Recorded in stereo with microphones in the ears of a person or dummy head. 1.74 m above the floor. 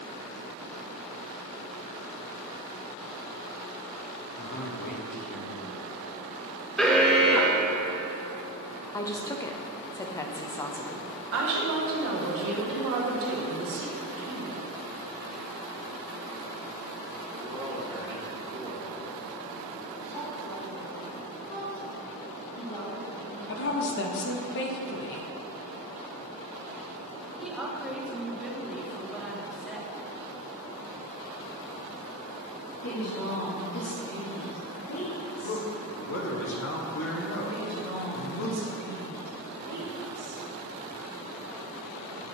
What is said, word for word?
I just took it, said Patsy saucily. I should like to know what you and Martha do in the secret. I promised them so faithfully. He upgrades me vividly for what I have said. It was wrong. This is please. Whether it's now clear enough. It was wrong.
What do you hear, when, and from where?
4.4 s a man speaking: 50° left (ahead or behind), 0.9 m
6.8 s an alarm: 5° left (ahead or behind), 0.6 m
8.9 s a woman speaking: 15° left (ahead or behind), 0.5 m
11.3 s a woman speaking: 65° right (ahead or behind), 1.1 m
17.3 s a man speaking: 20° right (ahead or behind), 1.1 m
20.0 s a woman speaking: 40° left (ahead or behind), 1.6 m
23.5 s a woman speaking: 65° left (ahead or behind), 1.0 m
27.4 s a woman speaking: centre (ahead or behind), 1.1 m
32.8 s a woman speaking: 75° left (ahead or behind), 1.4 m
35.4 s a man speaking: 65° left (ahead or behind), 1.0 m
37.5 s a woman speaking: 50° right (ahead or behind), 1.5 m